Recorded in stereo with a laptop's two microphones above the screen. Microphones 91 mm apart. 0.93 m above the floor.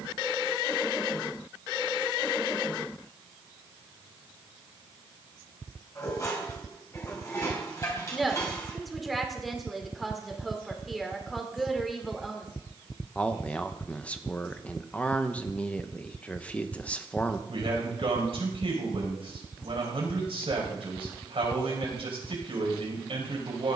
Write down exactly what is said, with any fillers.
No, things which are accidentally the causes of hope or fear are called good or evil omens. All the alchemists were in arms immediately to refute this form. We hadn't gone two cable lengths when a hundred savages, howling and gesticulating, entered the water.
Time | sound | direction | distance
6.0 | dishes clattering | 35° left (ahead or behind) | 4 m
8.1 | a woman speaking | centre (ahead or behind) | 2.5 m
13.2 | a man speaking | 15° left (ahead or behind) | 0.7 m
17.5 | a man speaking | 75° right (ahead or behind) | 4 m